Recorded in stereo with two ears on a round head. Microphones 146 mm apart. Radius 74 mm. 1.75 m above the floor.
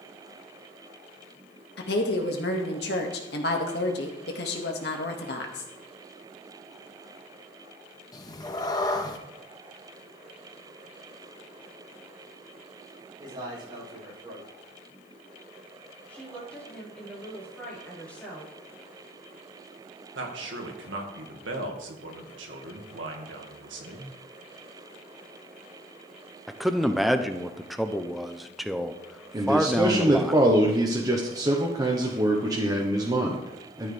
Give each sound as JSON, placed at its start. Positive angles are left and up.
{"t": 1.8, "sound": "a woman speaking", "side_deg": 70, "distance_m": 2.0}
{"t": 8.1, "sound": "a cat meowing", "side_deg": 25, "distance_m": 1.0}
{"t": 13.2, "sound": "a man speaking", "side_deg": -30, "distance_m": 6.5}
{"t": 16.1, "sound": "a woman speaking", "side_deg": 10, "distance_m": 5.5}
{"t": 20.1, "sound": "a man speaking", "side_deg": -80, "distance_m": 2.0}
{"t": 26.5, "sound": "a man speaking", "side_deg": 0, "distance_m": 0.8}
{"t": 29.3, "sound": "a man speaking", "side_deg": -20, "distance_m": 1.3}